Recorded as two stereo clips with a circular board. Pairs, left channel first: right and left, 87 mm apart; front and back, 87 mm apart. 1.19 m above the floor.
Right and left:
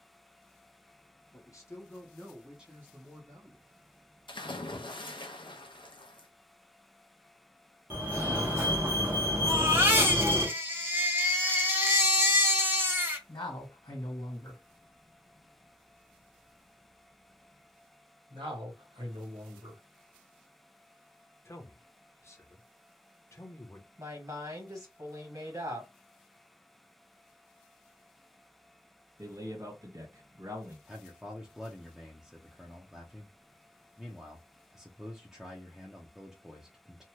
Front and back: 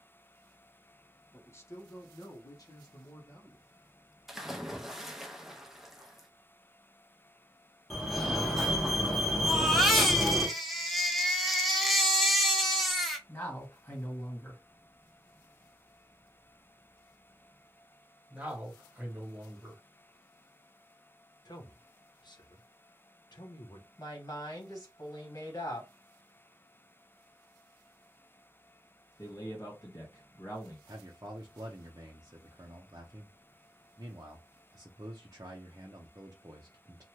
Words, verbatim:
But we still don't know which has the more value. Now I no longer. Now I no longer. Tell me, Sarah. Tell me what. My mind is fully made up. They lay about the deck, growling. Have your father's blood in your veins, said the colonel, laughing. Meanwhile, I suppose you try your hand on village boys to continue.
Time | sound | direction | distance
1.3 | a man speaking | 55° right | 1.0 m
4.3 | a splash | 95° right | 0.6 m
7.9 | a fire alarm | 95° left | 1.1 m
9.5 | a baby crying | 90° left | 0.8 m
13.3 | a man speaking | 60° right | 1.4 m
18.3 | a man speaking | 105° left | 1.4 m
21.4 | a man speaking | 35° right | 0.8 m
24.0 | a woman speaking | 45° left | 1.6 m
29.2 | a man speaking | 40° left | 1.6 m
30.9 | a man speaking | 175° left | 0.6 m